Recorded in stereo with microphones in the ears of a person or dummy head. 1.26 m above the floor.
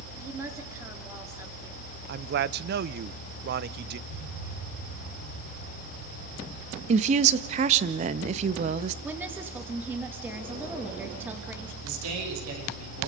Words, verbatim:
He must have come while something. I'm glad to know you, Ronicky D. Infuse with passion, then, if you will. This when Missus Fulton came upstairs a little later to tell Grace, this day is getting to be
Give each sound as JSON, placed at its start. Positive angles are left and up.
{"t": 0.2, "sound": "a woman speaking", "side_deg": -15, "distance_m": 3.5}
{"t": 2.1, "sound": "a man speaking", "side_deg": -55, "distance_m": 0.6}
{"t": 4.1, "sound": "an explosion", "side_deg": -70, "distance_m": 7.5}
{"t": 6.9, "sound": "a woman speaking", "side_deg": -35, "distance_m": 1.3}
{"t": 9.0, "sound": "a woman speaking", "side_deg": -10, "distance_m": 1.9}
{"t": 11.8, "sound": "a man speaking", "side_deg": -85, "distance_m": 7.5}